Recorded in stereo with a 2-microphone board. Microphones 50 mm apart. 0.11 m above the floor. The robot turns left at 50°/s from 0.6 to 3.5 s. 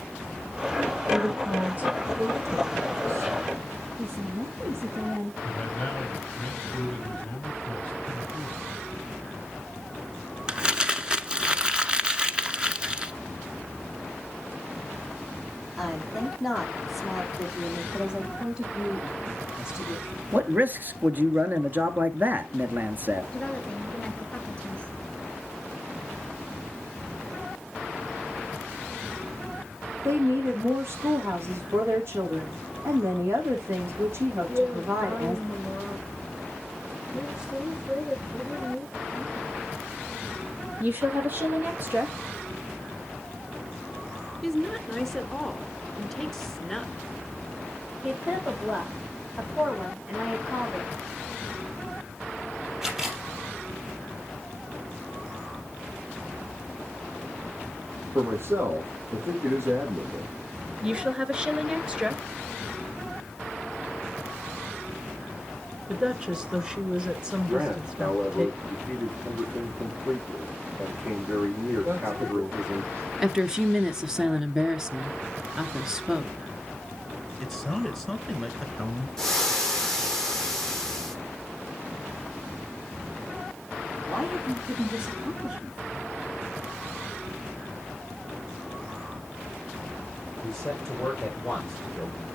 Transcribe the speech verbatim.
I think not, smiled Vivian, but as a point of view as to you. What risks would you run in a job like that? Midland said. They needed more schoolhouses for their children, and many other things which he hoped to provide as You shall have a shilling extra. He's not nice at all, and takes snuff. He put up a bluff, a poor one, and I had called it. For myself, I think it is admirable. You shall have a shilling extra. The Duchess, though she was at some Grant, distance, however, defeated Pemberton completely and came very near capturing his interest. After a few minutes of silent embarrassment, Athos spoke. It sounded something like a tone. Why have you hidden this accomplishment? We set to work at once to build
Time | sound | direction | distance
1.1 | a woman speaking | 5° right (ahead or behind) | 6.5 m
4.0 | a woman speaking | 45° right (ahead or behind) | 5 m
5.4 | a man speaking | 25° left (ahead or behind) | 4.5 m
10.5 | crumpling | 20° right (ahead or behind) | 0.8 m
15.8 | a woman speaking | centre (ahead or behind) | 4 m
17.9 | a woman speaking | 15° right (ahead or behind) | 6.5 m
20.3 | a man speaking | 40° right (ahead or behind) | 1.4 m
23.3 | a woman speaking | 25° left (ahead or behind) | 2 m
30.1 | a woman speaking | 55° right (ahead or behind) | 5 m
34.5 | a woman speaking | 15° right (ahead or behind) | 6 m
40.8 | a woman speaking | 35° right (ahead or behind) | 5.5 m
44.4 | a woman speaking | 10° left (ahead or behind) | 1.2 m
48.0 | a woman speaking | 5° right (ahead or behind) | 8 m
52.8 | a camera shutter | 5° right (ahead or behind) | 3.5 m
58.1 | a man speaking | 50° right (ahead or behind) | 3.5 m
60.8 | a woman speaking | 20° right (ahead or behind) | 1.6 m
65.9 | a woman speaking | 20° right (ahead or behind) | 1.6 m
67.5 | a man speaking | 15° right (ahead or behind) | 7 m
71.8 | a man speaking | 50° right (ahead or behind) | 3 m
73.2 | a woman speaking | 15° right (ahead or behind) | 1.2 m
77.4 | a man speaking | centre (ahead or behind) | 1.1 m
79.2 | frying | 15° left (ahead or behind) | 3 m
84.0 | a man speaking | 20° right (ahead or behind) | 7.5 m
90.4 | a man speaking | 15° left (ahead or behind) | 6 m